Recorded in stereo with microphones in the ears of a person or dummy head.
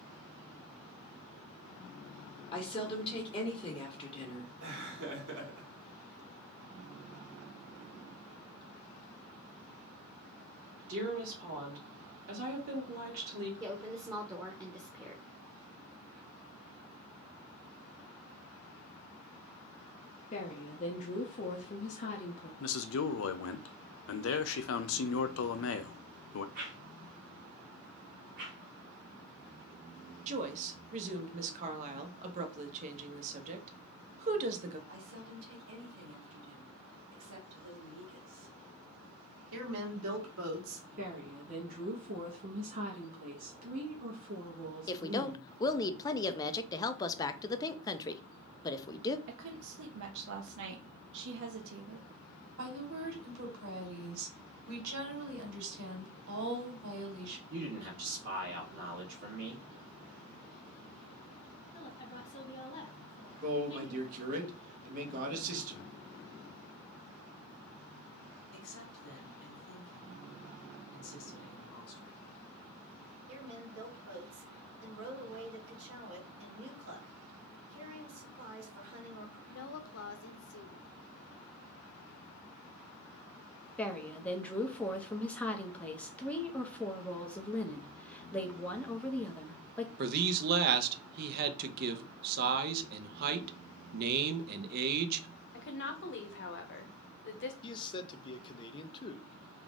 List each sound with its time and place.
2.5 s a woman speaking: 25° left (ahead or behind), 1.6 m
4.6 s laughter: 70° right (ahead or behind), 2 m
10.9 s a woman speaking: 70° right (ahead or behind), 1.6 m
13.6 s a woman speaking: 15° right (ahead or behind), 0.6 m
20.3 s a woman speaking: 35° left (ahead or behind), 0.6 m
22.6 s a man speaking: 75° left (ahead or behind), 0.6 m
26.6 s a whoosh: 45° right (ahead or behind), 1.1 m
30.3 s a woman speaking: 45° right (ahead or behind), 1.0 m
34.9 s a woman speaking: 70° right (ahead or behind), 2.0 m
39.5 s a woman speaking: 80° right, 1.8 m
41.0 s a woman speaking: 40° right (ahead or behind), 1.5 m
44.9 s a woman speaking: 20° left (ahead or behind), 0.5 m
49.3 s a woman speaking: 70° right (ahead or behind), 0.7 m
52.6 s a woman speaking: 80° right, 2 m
57.5 s a man speaking: 85° right, 1.6 m
61.7 s a woman speaking: 30° left (ahead or behind), 2 m
63.4 s a man speaking: 50° right (ahead or behind), 1.0 m
68.5 s a woman speaking: 85° left, 1.6 m
73.3 s a woman speaking: 70° right (ahead or behind), 2 m
79.5 s a woman speaking: 80° left, 1.0 m
83.8 s a woman speaking: 5° left (ahead or behind), 1.0 m
90.0 s a man speaking: 55° right (ahead or behind), 0.7 m
95.5 s a woman speaking: 60° left (ahead or behind), 0.8 m
97.6 s a man speaking: 25° left (ahead or behind), 0.6 m